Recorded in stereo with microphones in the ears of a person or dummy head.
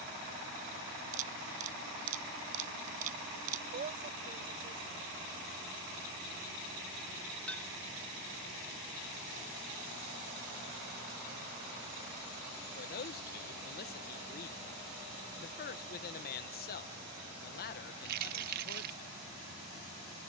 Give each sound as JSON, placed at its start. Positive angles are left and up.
{"t": 1.1, "sound": "dripping", "side_deg": -40}
{"t": 3.7, "sound": "a woman speaking", "side_deg": -45}
{"t": 7.5, "sound": "a clink", "side_deg": 5}
{"t": 12.8, "sound": "a man speaking", "side_deg": 40}
{"t": 18.1, "sound": "keys jangling", "side_deg": -50}